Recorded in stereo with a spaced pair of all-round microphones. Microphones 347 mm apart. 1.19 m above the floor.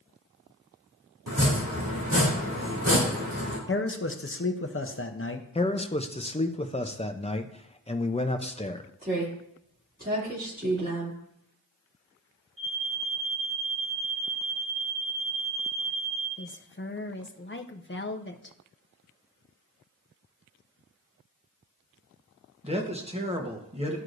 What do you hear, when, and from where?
1.3 s chopping: 60° right (ahead or behind), 3 m
3.7 s a man speaking: 35° left (ahead or behind), 0.6 m
5.5 s a man speaking: 20° left (ahead or behind), 0.6 m
9.0 s a woman speaking: 25° right (ahead or behind), 2.5 m
12.6 s an alarm: 65° right (ahead or behind), 4 m
16.4 s a woman speaking: 35° left (ahead or behind), 0.5 m
22.6 s a man speaking: 15° right (ahead or behind), 1.1 m